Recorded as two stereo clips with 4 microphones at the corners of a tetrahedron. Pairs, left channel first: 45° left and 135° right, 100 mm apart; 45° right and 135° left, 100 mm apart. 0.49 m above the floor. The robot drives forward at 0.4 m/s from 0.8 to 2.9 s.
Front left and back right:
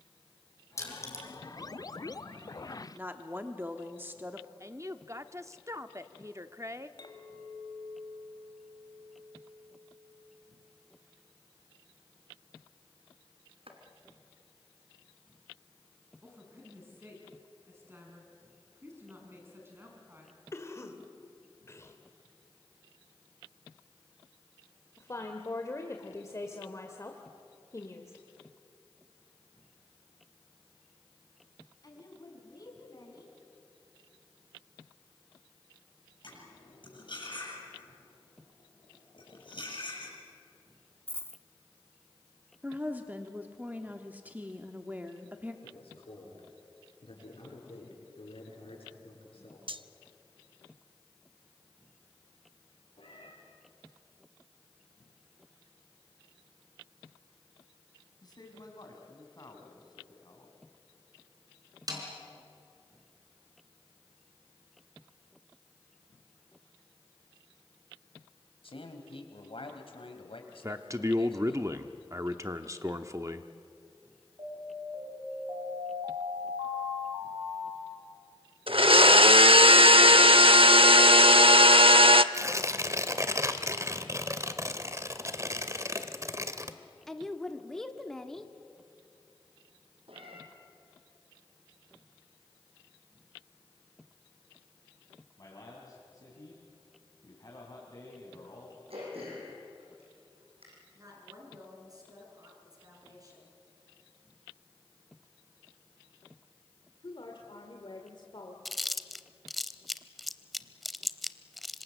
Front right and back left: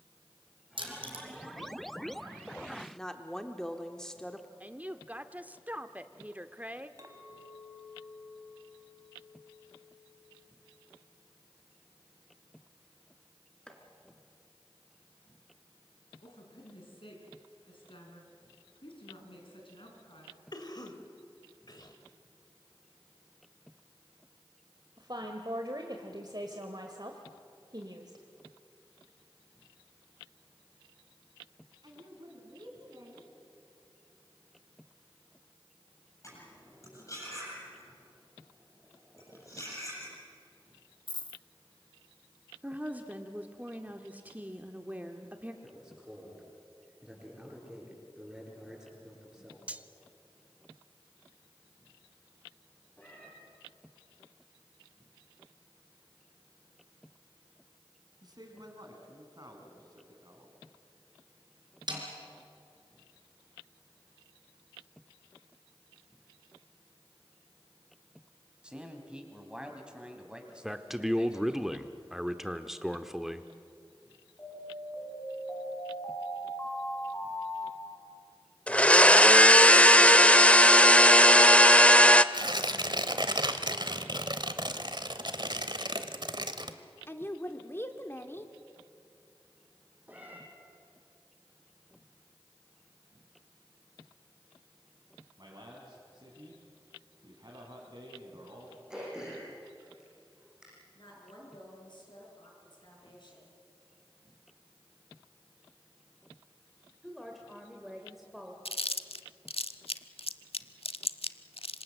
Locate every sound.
0.8 s crushing: 105° left, 4 m; by 1.2 s 110° left, 4 m
2.9 s a woman speaking: 120° right, 1.0 m
4.6 s a woman speaking: 165° right, 0.8 m
7.0 s a clink: 85° left, 2.5 m
13.7 s chopping: 125° right, 2 m
16.2 s a woman speaking: 70° right, 5.5 m
20.5 s a cough: 10° right, 2.5 m
25.0 s a woman speaking: 100° left, 1.5 m
31.8 s a woman speaking: 95° left, 5 m
36.2 s cutlery clinking: 10° left, 8 m
41.1 s a dropped coin: 15° right, 0.6 m
42.6 s a woman speaking: straight behind, 1.2 m
45.6 s a man speaking: 55° left, 8.5 m
49.7 s cutlery clinking: 150° right, 0.6 m
53.0 s a cat meowing: 30° left, 6 m
58.2 s a man speaking: 90° left, 3.5 m
61.9 s a snare drum: 175° left, 4.5 m
68.6 s a man speaking: 55° left, 3 m
70.6 s a man speaking: 145° right, 0.8 m
74.4 s an alarm: 110° right, 6 m
78.7 s a blender: 120° right, 0.6 m
82.3 s tearing paper: 170° left, 1.1 m
87.1 s a woman speaking: 35° right, 1.3 m
90.1 s a cat meowing: 150° right, 3.5 m
95.4 s a man speaking: 90° left, 3.5 m
98.9 s throat clearing: 140° right, 8.5 m
101.0 s a woman speaking: 85° right, 6.5 m
107.0 s a woman speaking: 45° left, 2 m
108.7 s chewing: 45° right, 0.7 m